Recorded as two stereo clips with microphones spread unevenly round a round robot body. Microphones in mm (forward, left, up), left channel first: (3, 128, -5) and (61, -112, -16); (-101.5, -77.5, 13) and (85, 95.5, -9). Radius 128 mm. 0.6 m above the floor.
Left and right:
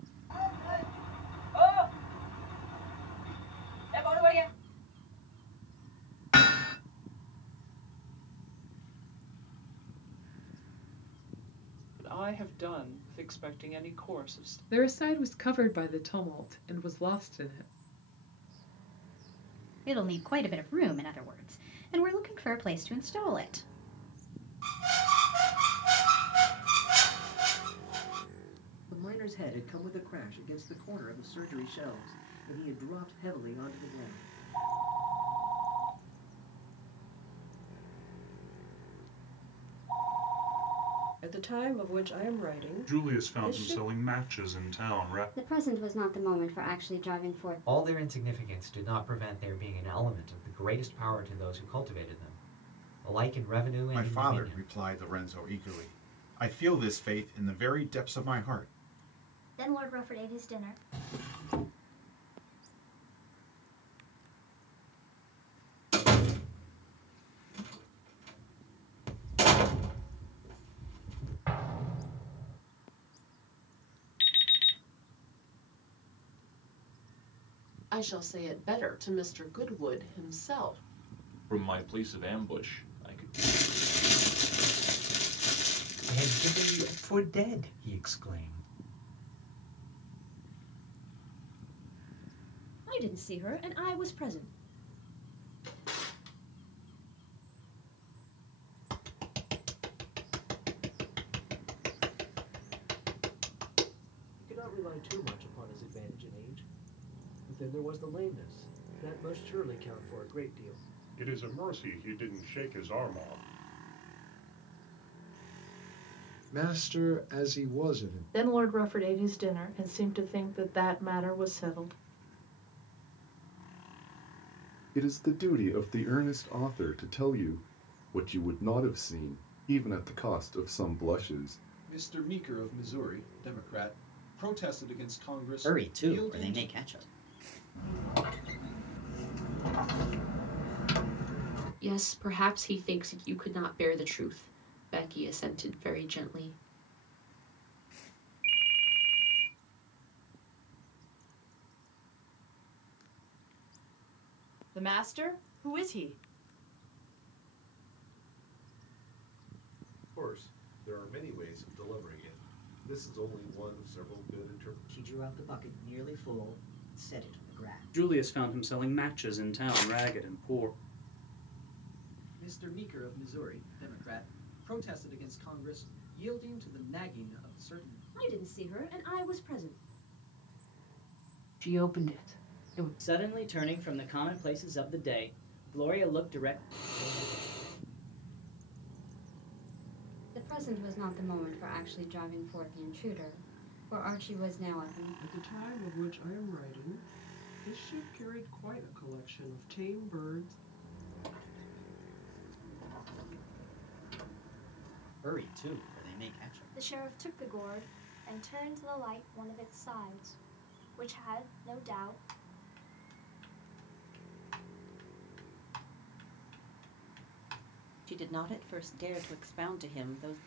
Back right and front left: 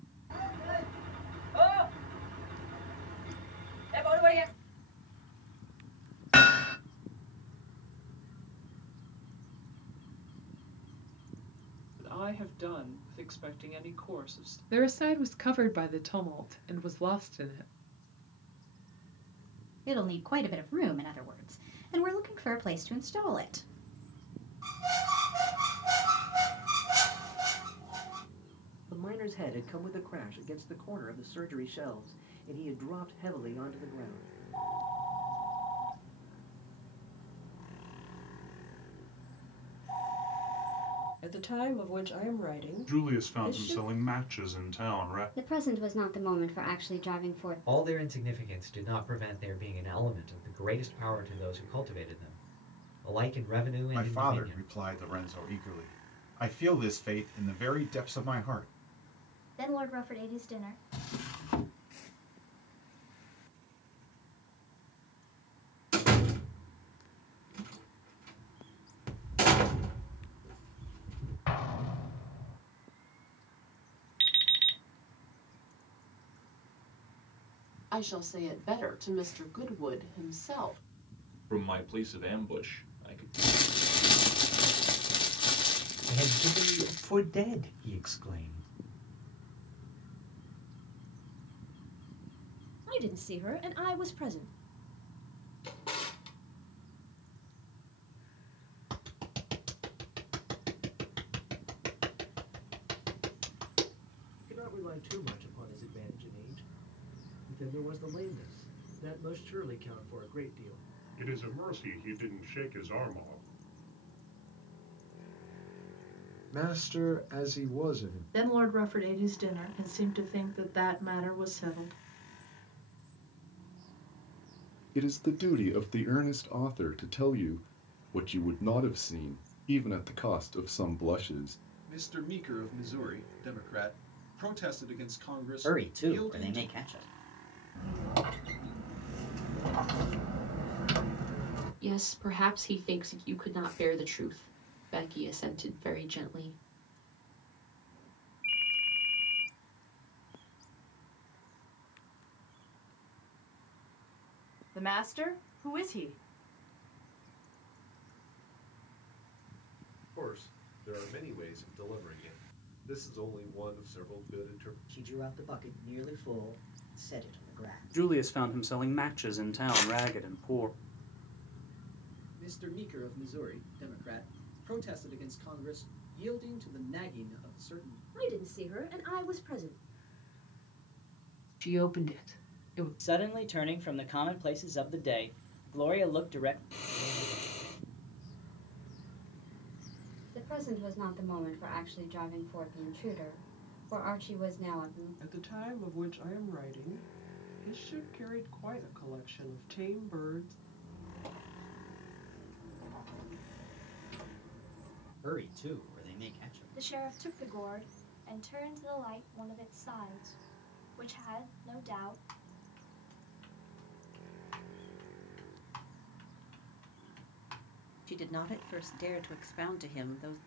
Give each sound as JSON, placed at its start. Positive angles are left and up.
{"t": 0.3, "sound": "a shout", "azimuth_deg": 100, "distance_m": 1.6}
{"t": 6.3, "sound": "hammering", "azimuth_deg": 135, "distance_m": 1.4}
{"t": 12.0, "sound": "a woman speaking", "azimuth_deg": -20, "distance_m": 2.0}
{"t": 14.7, "sound": "a woman speaking", "azimuth_deg": 70, "distance_m": 0.8}
{"t": 19.9, "sound": "a woman speaking", "azimuth_deg": 0, "distance_m": 0.9}
{"t": 24.6, "sound": "a squeak", "azimuth_deg": -35, "distance_m": 0.7}
{"t": 28.9, "sound": "a man speaking", "azimuth_deg": 115, "distance_m": 1.1}
{"t": 34.4, "sound": "a phone ringing", "azimuth_deg": -50, "distance_m": 2.0}
{"t": 41.2, "sound": "a woman speaking", "azimuth_deg": -85, "distance_m": 0.9}
{"t": 42.9, "sound": "a man speaking", "azimuth_deg": -45, "distance_m": 1.6}
{"t": 45.4, "sound": "a woman speaking", "azimuth_deg": 170, "distance_m": 0.8}
{"t": 47.7, "sound": "a man speaking", "azimuth_deg": -15, "distance_m": 2.5}
{"t": 53.9, "sound": "a man speaking", "azimuth_deg": -45, "distance_m": 2.5}
{"t": 59.6, "sound": "a woman speaking", "azimuth_deg": -45, "distance_m": 2.0}
{"t": 60.9, "sound": "a drawer", "azimuth_deg": -175, "distance_m": 0.5}
{"t": 65.9, "sound": "a door slam", "azimuth_deg": -15, "distance_m": 1.3}
{"t": 71.5, "sound": "an explosion", "azimuth_deg": -160, "distance_m": 0.5}
{"t": 74.2, "sound": "an alarm clock", "azimuth_deg": 105, "distance_m": 1.6}
{"t": 77.9, "sound": "a woman speaking", "azimuth_deg": -40, "distance_m": 2.5}
{"t": 81.5, "sound": "a man speaking", "azimuth_deg": -10, "distance_m": 2.0}
{"t": 83.3, "sound": "crumpling", "azimuth_deg": 155, "distance_m": 0.5}
{"t": 86.1, "sound": "a man speaking", "azimuth_deg": -40, "distance_m": 1.8}
{"t": 92.9, "sound": "a woman speaking", "azimuth_deg": 60, "distance_m": 0.7}
{"t": 95.6, "sound": "a drawer", "azimuth_deg": 150, "distance_m": 0.7}
{"t": 98.9, "sound": "a clap", "azimuth_deg": -25, "distance_m": 1.5}
{"t": 104.4, "sound": "a man speaking", "azimuth_deg": -10, "distance_m": 1.6}
{"t": 111.2, "sound": "a man speaking", "azimuth_deg": -5, "distance_m": 1.8}
{"t": 116.5, "sound": "a man speaking", "azimuth_deg": -30, "distance_m": 1.0}
{"t": 118.3, "sound": "a woman speaking", "azimuth_deg": 5, "distance_m": 1.3}
{"t": 125.0, "sound": "a man speaking", "azimuth_deg": 175, "distance_m": 0.7}
{"t": 131.9, "sound": "a man speaking", "azimuth_deg": 35, "distance_m": 1.3}
{"t": 135.6, "sound": "a man speaking", "azimuth_deg": -30, "distance_m": 0.9}
{"t": 137.8, "sound": "a squeak", "azimuth_deg": 80, "distance_m": 1.2}
{"t": 141.8, "sound": "a woman speaking", "azimuth_deg": -25, "distance_m": 2.5}
{"t": 148.4, "sound": "a ringtone", "azimuth_deg": -35, "distance_m": 0.9}
{"t": 154.8, "sound": "a woman speaking", "azimuth_deg": -55, "distance_m": 1.0}
{"t": 160.2, "sound": "a man speaking", "azimuth_deg": 160, "distance_m": 1.7}
{"t": 164.9, "sound": "a man speaking", "azimuth_deg": 105, "distance_m": 1.6}
{"t": 167.9, "sound": "a man speaking", "azimuth_deg": 145, "distance_m": 0.7}
{"t": 169.7, "sound": "crumpling", "azimuth_deg": 165, "distance_m": 0.7}
{"t": 172.4, "sound": "a man speaking", "azimuth_deg": 95, "distance_m": 1.6}
{"t": 178.2, "sound": "a woman speaking", "azimuth_deg": 120, "distance_m": 1.5}
{"t": 181.6, "sound": "a woman speaking", "azimuth_deg": 180, "distance_m": 0.9}
{"t": 183.0, "sound": "a man speaking", "azimuth_deg": 160, "distance_m": 0.8}
{"t": 186.7, "sound": "snoring", "azimuth_deg": 170, "distance_m": 0.7}
{"t": 190.3, "sound": "a woman speaking", "azimuth_deg": -30, "distance_m": 2.5}
{"t": 195.2, "sound": "a woman speaking", "azimuth_deg": 135, "distance_m": 1.7}
{"t": 200.8, "sound": "a squeak", "azimuth_deg": -40, "distance_m": 2.0}
{"t": 205.2, "sound": "a man speaking", "azimuth_deg": -20, "distance_m": 1.5}
{"t": 206.8, "sound": "a woman speaking", "azimuth_deg": 0, "distance_m": 2.0}
{"t": 212.3, "sound": "typing on a keyboard", "azimuth_deg": -50, "distance_m": 1.4}
{"t": 218.1, "sound": "a woman speaking", "azimuth_deg": -115, "distance_m": 0.6}